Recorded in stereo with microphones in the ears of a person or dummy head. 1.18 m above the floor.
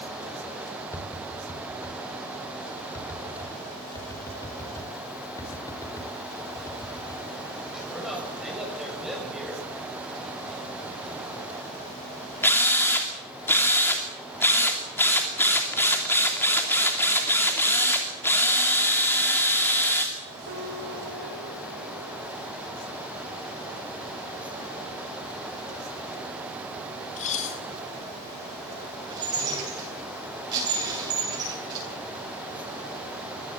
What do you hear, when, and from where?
0.9 s tapping: 15° left (ahead or behind), 4 m
7.7 s a man speaking: centre (ahead or behind), 7.5 m
12.4 s a drill: 10° left (ahead or behind), 2.5 m
20.5 s a piano: 80° right, 2.5 m
27.2 s dishes clattering: 40° left (ahead or behind), 2 m
29.1 s dishes clattering: 25° right (ahead or behind), 10 m